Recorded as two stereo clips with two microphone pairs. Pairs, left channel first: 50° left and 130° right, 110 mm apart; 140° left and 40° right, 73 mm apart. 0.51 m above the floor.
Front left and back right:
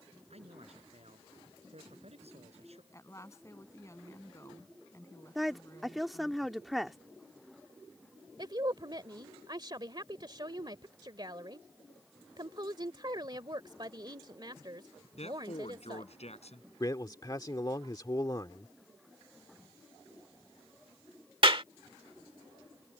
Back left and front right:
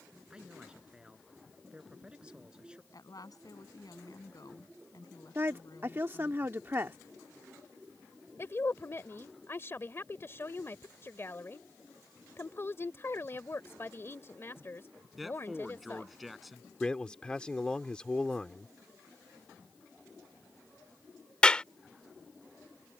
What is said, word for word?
I knew I could fail. Their prophetic souls are sure. At last they let the young man go, and he left Besides, the room. I feel somehow depressed. If you will permit me, I shall be happy to show you my picture gallery, composed entirely of works by the ancient masters, Step warranted forward, as George such. Jackson. Grant was passing along his whole line.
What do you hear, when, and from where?
0.3 s a man speaking: 115° right
2.9 s a woman speaking: 110° left
5.3 s a woman speaking: 45° right
8.4 s a woman speaking: 170° right
15.2 s a man speaking: 50° left
16.8 s a man speaking: 70° left
21.4 s a clap: 145° right